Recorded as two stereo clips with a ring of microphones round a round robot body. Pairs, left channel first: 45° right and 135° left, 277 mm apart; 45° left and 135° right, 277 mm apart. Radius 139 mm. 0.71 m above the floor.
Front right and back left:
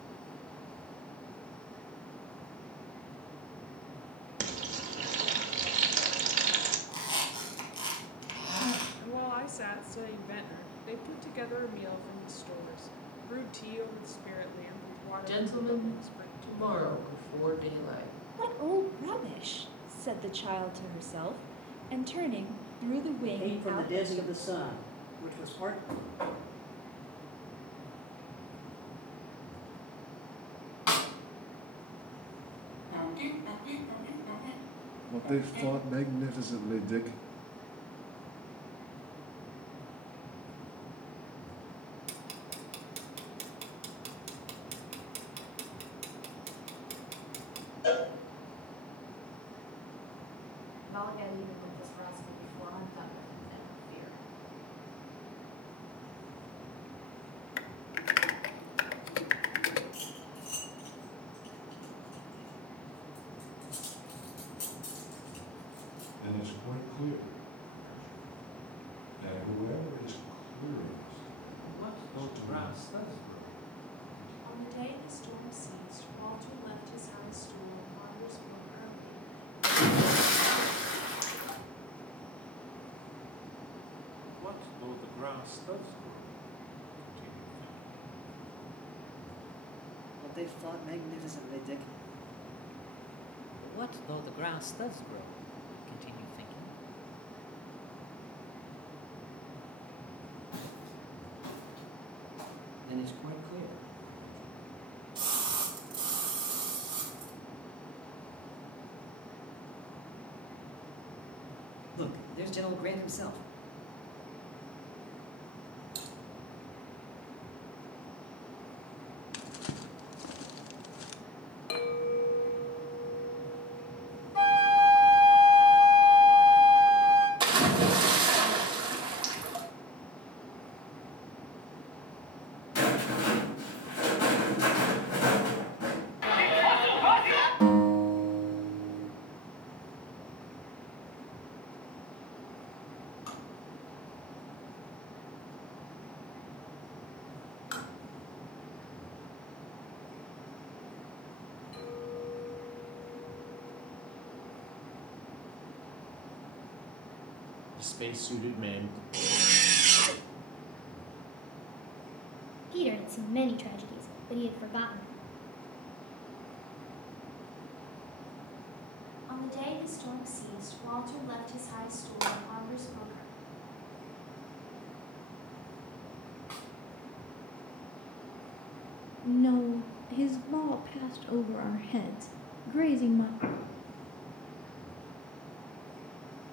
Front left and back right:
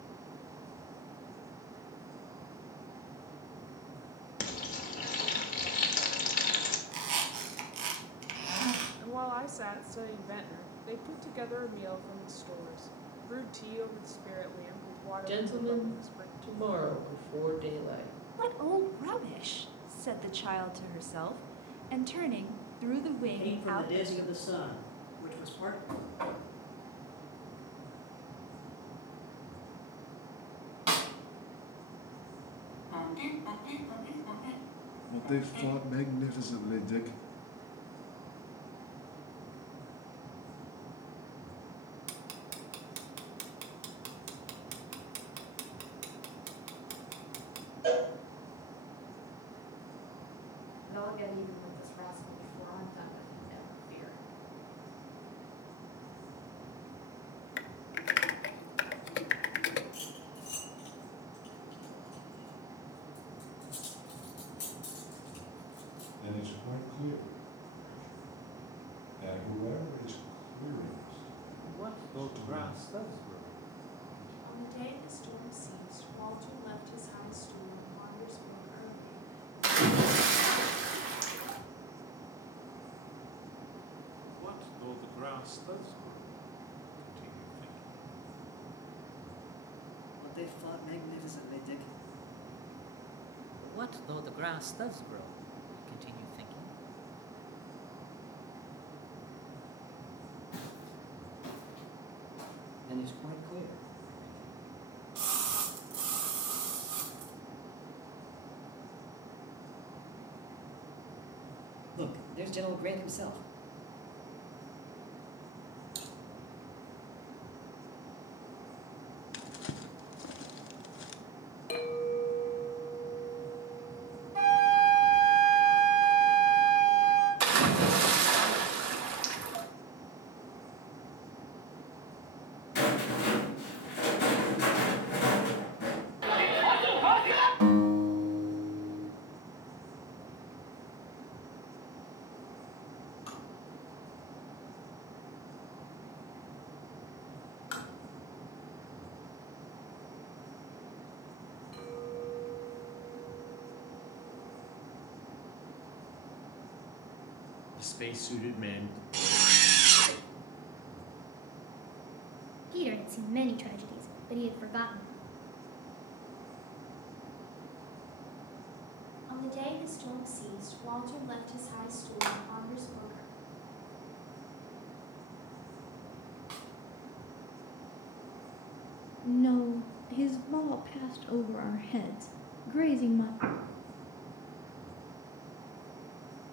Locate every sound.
4.4 s frying: 90° left, 1.4 m
6.9 s a squeak: 120° right, 2 m
9.0 s a woman speaking: 70° right, 0.9 m
15.3 s a woman speaking: 70° right, 2.5 m
18.4 s a woman speaking: 160° right, 0.9 m
23.2 s a man speaking: 35° left, 1.6 m
25.9 s knocking: 125° right, 4.5 m
30.9 s a snare drum: 65° right, 4.5 m
32.9 s a squeak: 10° left, 2 m
35.1 s a man speaking: 55° left, 0.8 m
42.1 s ticking: 155° right, 1.5 m
47.8 s a cowbell: 75° right, 4.5 m
50.9 s a woman speaking: 15° right, 5.5 m
57.6 s typing on a keyboard: 5° right, 0.6 m
59.9 s cutlery clinking: 10° right, 5 m
66.2 s a man speaking: 70° right, 4 m
71.6 s a man speaking: 55° right, 1.2 m
74.5 s a woman speaking: 5° right, 2 m
79.6 s a splash: 90° right, 2.0 m
84.2 s a man speaking: 145° right, 1.7 m
90.2 s a man speaking: 50° left, 1.4 m
93.6 s a man speaking: 100° right, 0.8 m
100.5 s footsteps: 10° right, 5.5 m; by 102.6 s 30° right, 6.5 m
102.8 s a man speaking: 150° left, 1.9 m
105.2 s a splash: 150° right, 2.5 m
112.0 s a man speaking: 80° right, 1.5 m
116.0 s typing on a keyboard: 175° left, 3.5 m
119.3 s a drawer: 5° right, 0.6 m
121.7 s a clink: 15° right, 1.3 m
124.3 s a flute: 70° right, 2 m
127.4 s a splash: 155° right, 1.9 m
132.8 s a rattle: 10° right, 5 m
136.2 s a shout: 60° right, 2.0 m
137.6 s a guitar: 120° right, 4 m
143.3 s tapping: 25° right, 4 m
147.7 s tapping: 5° left, 2.5 m
151.7 s a clink: 45° right, 4.5 m
157.8 s a man speaking: 75° left, 1.3 m
159.1 s a zipper: 165° right, 0.6 m
162.7 s a woman speaking: 100° right, 1.2 m
169.3 s a woman speaking: 65° right, 4.5 m
172.2 s a clap: 150° right, 1.7 m
176.5 s a snare drum: 130° right, 2.5 m
179.2 s a woman speaking: straight ahead, 0.6 m
183.4 s an explosion: 110° right, 0.5 m